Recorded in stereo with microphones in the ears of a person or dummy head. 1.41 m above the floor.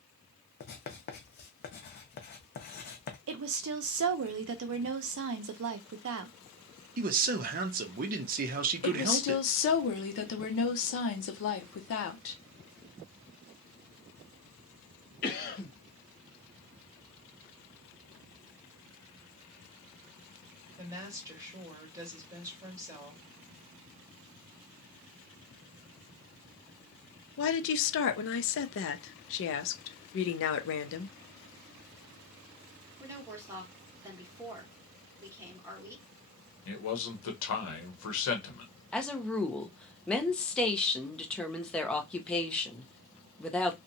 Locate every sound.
0.6 s writing: 45° left (ahead or behind), 0.5 m
3.3 s a woman speaking: 60° right (ahead or behind), 0.5 m
7.0 s a man speaking: 45° right (ahead or behind), 0.6 m
8.8 s a woman speaking: 55° left (ahead or behind), 0.6 m
15.2 s a cough: 45° left (ahead or behind), 1.0 m
20.8 s a woman speaking: 20° right (ahead or behind), 1.5 m
27.4 s a woman speaking: 65° left (ahead or behind), 0.6 m
33.0 s a woman speaking: 20° right (ahead or behind), 1.3 m
36.6 s a man speaking: 70° left (ahead or behind), 0.9 m
38.9 s a woman speaking: 5° left (ahead or behind), 0.6 m